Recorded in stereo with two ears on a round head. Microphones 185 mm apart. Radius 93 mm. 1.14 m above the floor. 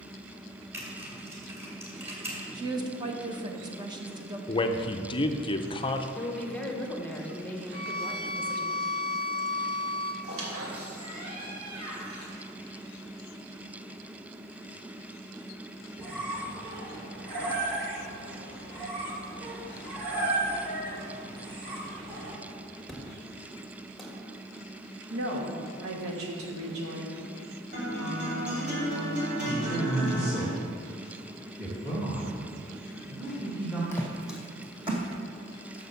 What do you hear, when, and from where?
0.7 s typing on a keyboard: 10° right (ahead or behind), 2.5 m
2.5 s a woman speaking: 20° right (ahead or behind), 0.9 m
4.5 s a man speaking: 25° left (ahead or behind), 0.5 m
6.2 s a woman speaking: 5° left (ahead or behind), 1.1 m
7.7 s a violin: 25° left (ahead or behind), 0.6 m
10.2 s a squeak: 75° right (ahead or behind), 2.5 m
16.0 s a squeak: 50° right (ahead or behind), 2.5 m
22.9 s an explosion: centre (ahead or behind), 1.6 m
25.1 s a woman speaking: 70° right (ahead or behind), 1.7 m
27.7 s a guitar: 40° right (ahead or behind), 3.5 m
29.4 s a man speaking: 10° right (ahead or behind), 2.0 m
33.9 s footsteps: 15° left (ahead or behind), 1.6 m; by 35.8 s 45° right (ahead or behind), 3 m